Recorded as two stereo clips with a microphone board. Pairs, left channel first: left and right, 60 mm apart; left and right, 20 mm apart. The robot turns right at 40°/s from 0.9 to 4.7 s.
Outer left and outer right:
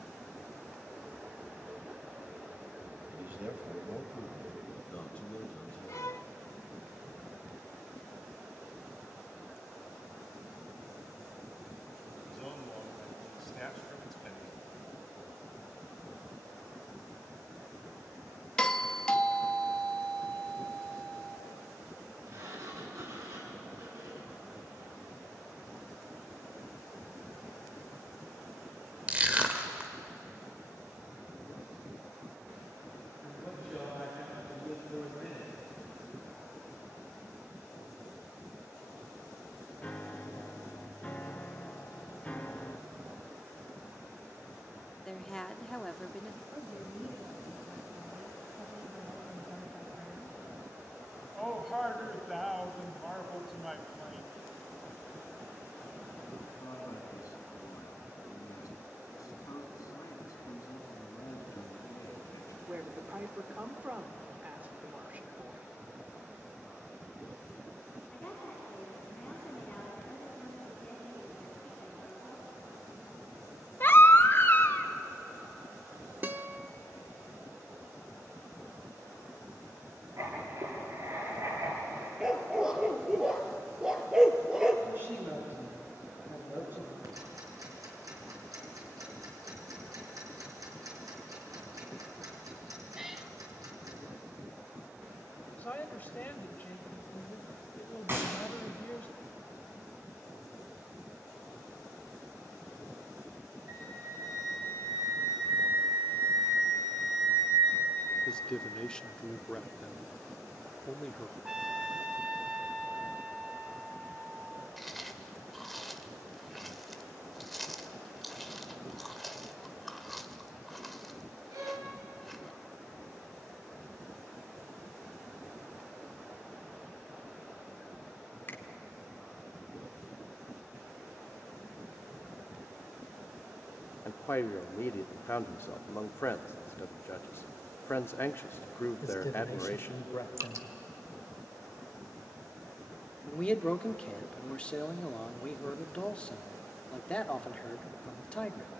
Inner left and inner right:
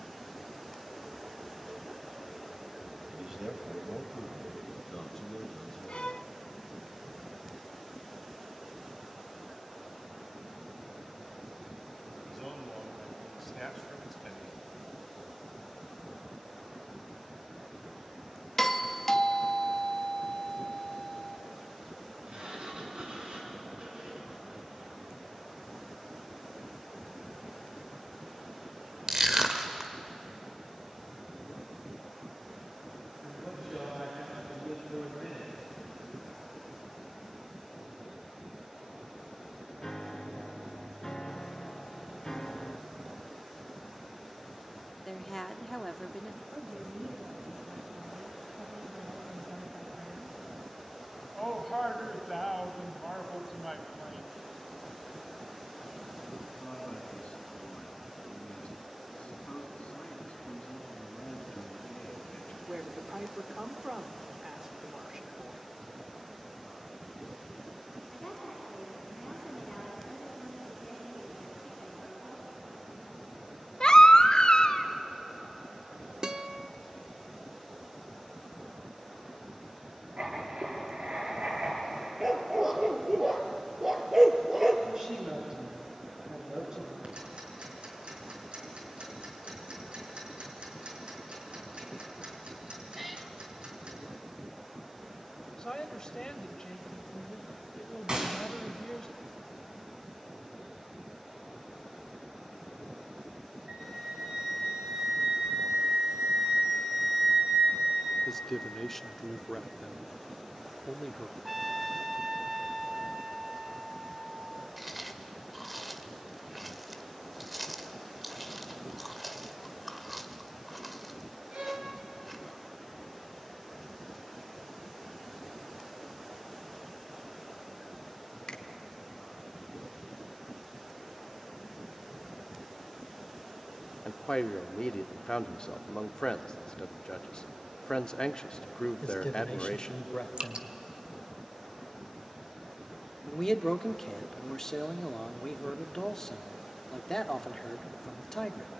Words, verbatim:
İşte formal kültür dansçıları dans eder. His own long rifle was snatched from its belt. There had, however, been a... Oh, harder thou than marble to my plank. Where did the piper come from? Asked the Martian boy. I got that for you, and I also made out that other ones were dedicated to speaking for a public. She loved him. I loved him. As I understand it, Jane concluded, it will be a matter of years. His divination drew breath then. Only her. And Quairo immediately found himself among friends instead of judges, friends anxious to prove His their admiration. When we had broken camp and were sailing along, we heard a dull sound, like that often heard from the Tigris.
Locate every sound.
3.1 s a man speaking: 45° right, 3.5 m; by 6.2 s 20° left, 3.5 m
5.9 s a violin: 60° left (ahead or behind), 0.6 m
12.3 s a man speaking: 5° left (ahead or behind), 3 m
18.6 s a doorbell: 15° left (ahead or behind), 1.1 m
22.3 s a sliding door: 60° right (ahead or behind), 6.5 m
29.1 s crushing: 25° right (ahead or behind), 2 m
33.2 s a man speaking: 25° right (ahead or behind), 7.5 m
39.8 s a piano: 20° left (ahead or behind), 1.6 m
45.0 s a woman speaking: 10° left (ahead or behind), 0.7 m
46.5 s a woman speaking: 15° right (ahead or behind), 3.5 m
51.4 s a man speaking: centre (ahead or behind), 3 m
56.5 s a man speaking: 75° left (ahead or behind), 4 m
62.7 s a woman speaking: 25° right (ahead or behind), 1.6 m
68.1 s a woman speaking: 15° left (ahead or behind), 5 m
73.8 s a baby crying: 40° left (ahead or behind), 1.1 m
76.2 s a guitar: 35° right (ahead or behind), 0.9 m
80.2 s writing: 60° right (ahead or behind), 9.5 m
82.2 s a dog barking: 15° right (ahead or behind), 2.5 m
84.8 s a woman speaking: 35° right (ahead or behind), 7.5 m
87.0 s ticking: 70° right (ahead or behind), 5 m
93.0 s a cat meowing: 10° right (ahead or behind), 1.2 m
95.6 s a woman speaking: 30° left (ahead or behind), 2.0 m
98.1 s a gunshot: 40° right (ahead or behind), 4 m
103.7 s a flute: 65° right (ahead or behind), 7.5 m
108.2 s a man speaking: 15° left (ahead or behind), 0.7 m
111.5 s a trumpet: 15° right (ahead or behind), 1.2 m
114.8 s chewing: centre (ahead or behind), 1.2 m
121.5 s a violin: 65° right (ahead or behind), 4 m
128.5 s a finger snap: 40° left (ahead or behind), 1.5 m
134.1 s a man speaking: 40° left (ahead or behind), 0.9 m
139.0 s a man speaking: 65° left (ahead or behind), 2.5 m
140.4 s dripping: 55° right (ahead or behind), 1.2 m
143.3 s a man speaking: 20° left (ahead or behind), 1.3 m